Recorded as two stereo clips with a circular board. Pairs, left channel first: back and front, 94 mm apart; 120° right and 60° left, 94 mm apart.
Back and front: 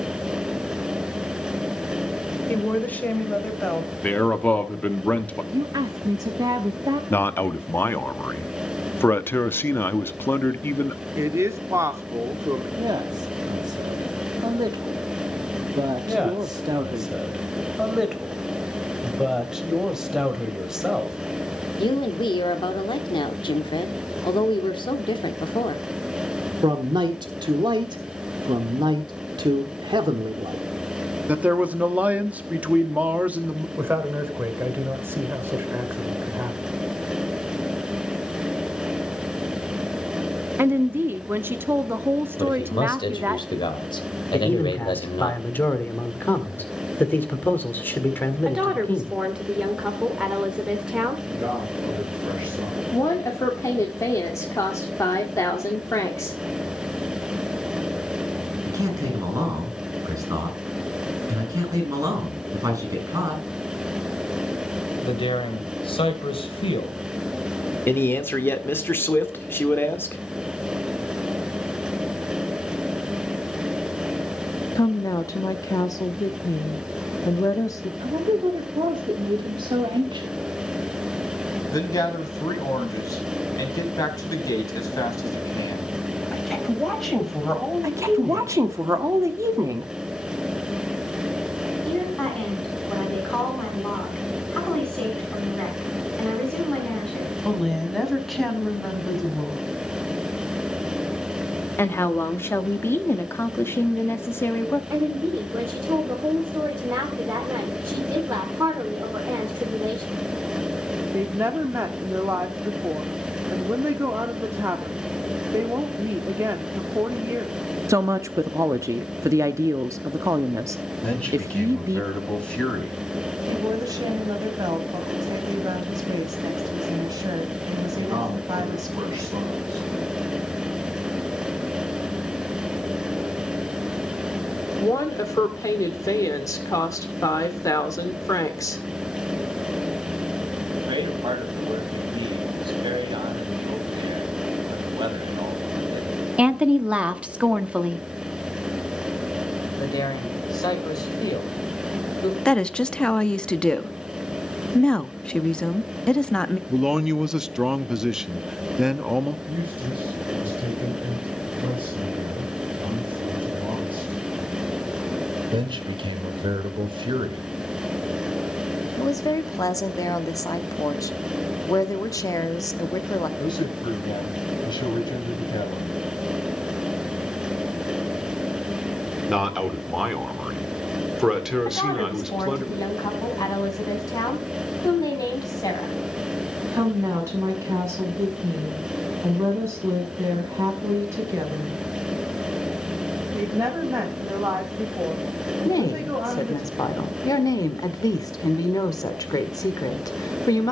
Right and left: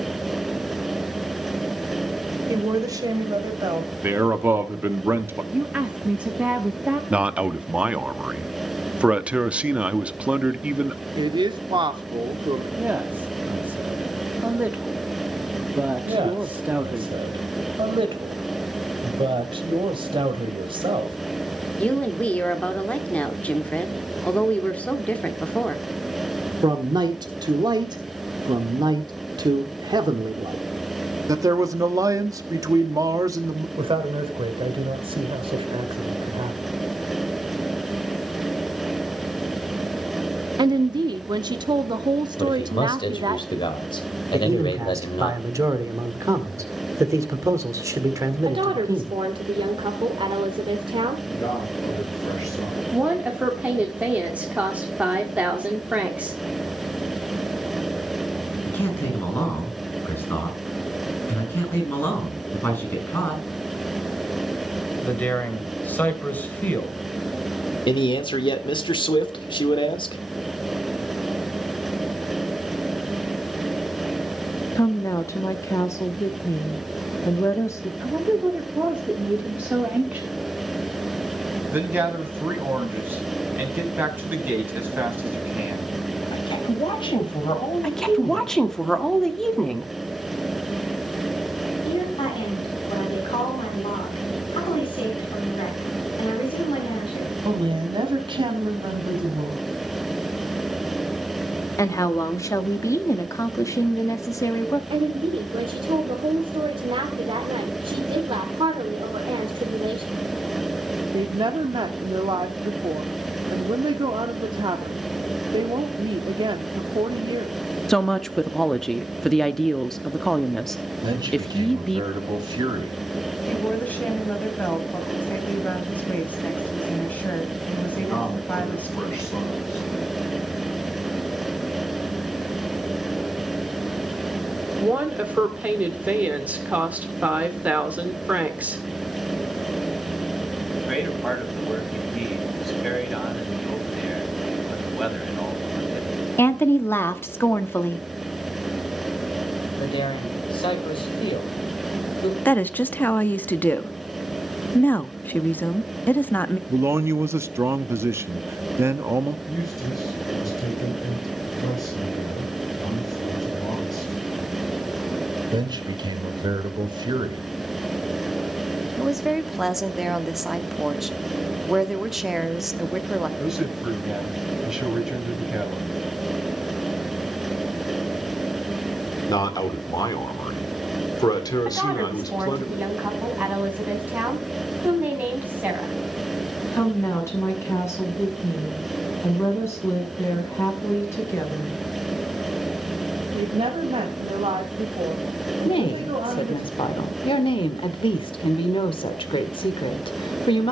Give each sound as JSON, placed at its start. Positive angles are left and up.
{"t": 2.5, "sound": "a woman speaking", "azimuth_deg": 110, "distance_m": 2.0}
{"t": 4.0, "sound": "a man speaking", "azimuth_deg": 110, "distance_m": 1.4}
{"t": 5.5, "sound": "a woman speaking", "azimuth_deg": -10, "distance_m": 1.1}
{"t": 7.1, "sound": "a man speaking", "azimuth_deg": 130, "distance_m": 0.7}
{"t": 11.2, "sound": "a man speaking", "azimuth_deg": 50, "distance_m": 1.4}
{"t": 12.8, "sound": "a man speaking", "azimuth_deg": -5, "distance_m": 1.0}
{"t": 16.1, "sound": "a man speaking", "azimuth_deg": 85, "distance_m": 2.5}
{"t": 21.8, "sound": "a woman speaking", "azimuth_deg": 165, "distance_m": 1.4}
{"t": 26.6, "sound": "a man speaking", "azimuth_deg": 25, "distance_m": 1.3}
{"t": 31.3, "sound": "a man speaking", "azimuth_deg": 60, "distance_m": 1.5}
{"t": 33.8, "sound": "a man speaking", "azimuth_deg": 65, "distance_m": 2.5}
{"t": 40.6, "sound": "a woman speaking", "azimuth_deg": 60, "distance_m": 0.9}
{"t": 42.4, "sound": "a man speaking", "azimuth_deg": -150, "distance_m": 2.0}
{"t": 44.3, "sound": "a man speaking", "azimuth_deg": 110, "distance_m": 1.9}
{"t": 48.5, "sound": "a woman speaking", "azimuth_deg": 80, "distance_m": 1.7}
{"t": 51.3, "sound": "a man speaking", "azimuth_deg": -70, "distance_m": 8.5}
{"t": 52.9, "sound": "a woman speaking", "azimuth_deg": 130, "distance_m": 1.8}
{"t": 58.6, "sound": "a man speaking", "azimuth_deg": -55, "distance_m": 9.5}
{"t": 65.0, "sound": "a man speaking", "azimuth_deg": 170, "distance_m": 3.0}
{"t": 67.9, "sound": "a man speaking", "azimuth_deg": -120, "distance_m": 1.8}
{"t": 74.8, "sound": "a woman speaking", "azimuth_deg": -155, "distance_m": 0.7}
{"t": 78.0, "sound": "a woman speaking", "azimuth_deg": -15, "distance_m": 1.8}
{"t": 81.7, "sound": "a man speaking", "azimuth_deg": 130, "distance_m": 5.0}
{"t": 86.3, "sound": "a woman speaking", "azimuth_deg": -90, "distance_m": 4.0}
{"t": 87.8, "sound": "a woman speaking", "azimuth_deg": -40, "distance_m": 1.5}
{"t": 91.8, "sound": "a woman speaking", "azimuth_deg": -100, "distance_m": 6.0}
{"t": 97.5, "sound": "a woman speaking", "azimuth_deg": 90, "distance_m": 4.0}
{"t": 101.8, "sound": "a woman speaking", "azimuth_deg": -135, "distance_m": 1.3}
{"t": 104.9, "sound": "a woman speaking", "azimuth_deg": 60, "distance_m": 2.5}
{"t": 111.1, "sound": "a woman speaking", "azimuth_deg": 60, "distance_m": 1.0}
{"t": 117.9, "sound": "a woman speaking", "azimuth_deg": -35, "distance_m": 0.7}
{"t": 121.0, "sound": "a man speaking", "azimuth_deg": 100, "distance_m": 5.5}
{"t": 123.5, "sound": "a woman speaking", "azimuth_deg": -50, "distance_m": 4.0}
{"t": 127.9, "sound": "a man speaking", "azimuth_deg": -55, "distance_m": 5.5}
{"t": 134.8, "sound": "a woman speaking", "azimuth_deg": 130, "distance_m": 2.5}
{"t": 140.8, "sound": "a man speaking", "azimuth_deg": -35, "distance_m": 4.0}
{"t": 146.4, "sound": "a woman speaking", "azimuth_deg": -70, "distance_m": 1.0}
{"t": 149.8, "sound": "a man speaking", "azimuth_deg": -140, "distance_m": 3.5}
{"t": 152.4, "sound": "a woman speaking", "azimuth_deg": -120, "distance_m": 0.6}
{"t": 156.7, "sound": "a man speaking", "azimuth_deg": 75, "distance_m": 0.6}
{"t": 159.5, "sound": "a man speaking", "azimuth_deg": -70, "distance_m": 7.5}
{"t": 165.5, "sound": "a man speaking", "azimuth_deg": 25, "distance_m": 1.8}
{"t": 168.9, "sound": "a woman speaking", "azimuth_deg": 145, "distance_m": 1.1}
{"t": 173.4, "sound": "a man speaking", "azimuth_deg": 145, "distance_m": 3.0}
{"t": 179.3, "sound": "a man speaking", "azimuth_deg": -85, "distance_m": 2.0}
{"t": 181.7, "sound": "a woman speaking", "azimuth_deg": 130, "distance_m": 4.5}
{"t": 186.7, "sound": "a woman speaking", "azimuth_deg": -60, "distance_m": 6.5}
{"t": 193.3, "sound": "a woman speaking", "azimuth_deg": 65, "distance_m": 3.5}
{"t": 195.7, "sound": "a woman speaking", "azimuth_deg": -135, "distance_m": 1.5}